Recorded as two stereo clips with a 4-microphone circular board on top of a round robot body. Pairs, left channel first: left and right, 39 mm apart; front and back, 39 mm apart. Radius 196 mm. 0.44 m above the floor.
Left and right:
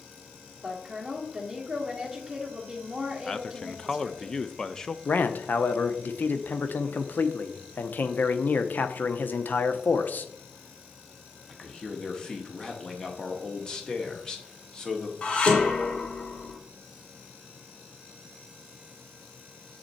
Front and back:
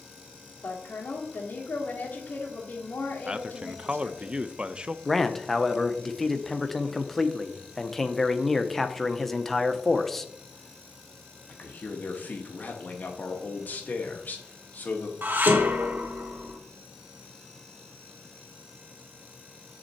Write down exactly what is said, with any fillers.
But, Colonel, the Negro, when educated, will be more able Atherton to... collared the youth by the shoulder. Grant, however, defeated Pemberton completely and came very near capturing his entire force. I could hear their feet rattling up our old stairs, so the...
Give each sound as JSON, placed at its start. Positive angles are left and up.
{"t": 0.6, "sound": "a woman speaking", "azimuth_deg": 0, "distance_m": 2.0}
{"t": 3.3, "sound": "a man speaking", "azimuth_deg": 150, "distance_m": 0.7}
{"t": 5.0, "sound": "a man speaking", "azimuth_deg": 85, "distance_m": 1.0}
{"t": 11.5, "sound": "a man speaking", "azimuth_deg": 25, "distance_m": 2.0}
{"t": 15.2, "sound": "dishes clattering", "azimuth_deg": 155, "distance_m": 1.4}